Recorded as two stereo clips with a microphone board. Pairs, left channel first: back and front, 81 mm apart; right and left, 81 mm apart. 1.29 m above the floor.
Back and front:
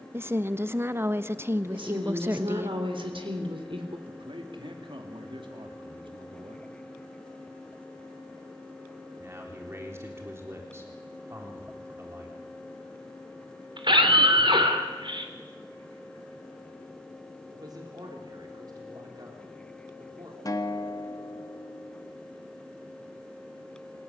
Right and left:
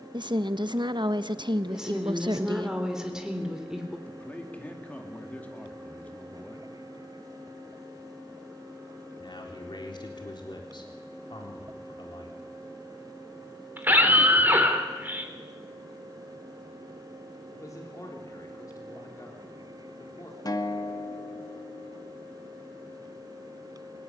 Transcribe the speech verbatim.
This end is not always attained with This equal certainty. Not always attained with equal. Now he raised it to his lips, fumbling for the light. It was an ordinary crystal wind up.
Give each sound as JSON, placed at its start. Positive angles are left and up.
{"t": 0.1, "sound": "a woman speaking", "azimuth_deg": 60, "distance_m": 1.1}
{"t": 1.7, "sound": "a woman speaking", "azimuth_deg": 5, "distance_m": 3.5}
{"t": 4.1, "sound": "a man speaking", "azimuth_deg": -15, "distance_m": 3.5}
{"t": 9.2, "sound": "a man speaking", "azimuth_deg": -60, "distance_m": 4.0}
{"t": 13.8, "sound": "a scream", "azimuth_deg": 20, "distance_m": 3.5}
{"t": 17.5, "sound": "a man speaking", "azimuth_deg": -40, "distance_m": 4.0}
{"t": 20.4, "sound": "a guitar", "azimuth_deg": -135, "distance_m": 1.8}